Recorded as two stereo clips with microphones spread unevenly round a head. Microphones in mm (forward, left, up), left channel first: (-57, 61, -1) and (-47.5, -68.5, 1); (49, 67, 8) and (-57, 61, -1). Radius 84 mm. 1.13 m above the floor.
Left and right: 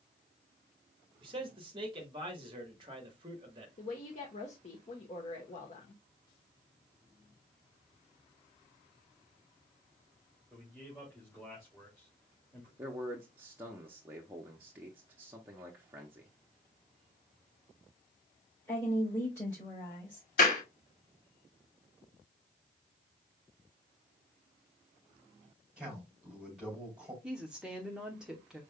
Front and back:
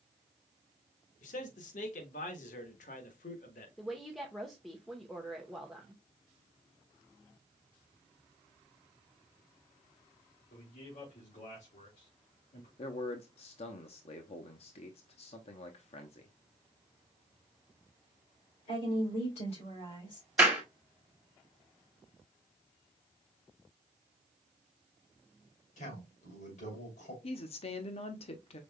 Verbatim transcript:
Who says the snake advises her to try the fruit of that? The way you get roast beef when you order it well done. So he gave up his glass works. And their words stung the slaveholding states to something like frenzy. Agony leaped into her eyes. Count blew a double call. He's a standing on tiptoe.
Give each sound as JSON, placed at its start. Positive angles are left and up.
{"t": 1.2, "sound": "a man speaking", "azimuth_deg": -20, "distance_m": 1.0}
{"t": 3.8, "sound": "a woman speaking", "azimuth_deg": 95, "distance_m": 0.9}
{"t": 10.5, "sound": "a man speaking", "azimuth_deg": 10, "distance_m": 2.5}
{"t": 12.8, "sound": "a man speaking", "azimuth_deg": -10, "distance_m": 0.7}
{"t": 18.7, "sound": "a woman speaking", "azimuth_deg": 20, "distance_m": 3.5}
{"t": 20.4, "sound": "a clap", "azimuth_deg": 105, "distance_m": 2.0}
{"t": 25.8, "sound": "a man speaking", "azimuth_deg": 0, "distance_m": 3.0}
{"t": 27.2, "sound": "a woman speaking", "azimuth_deg": 0, "distance_m": 0.9}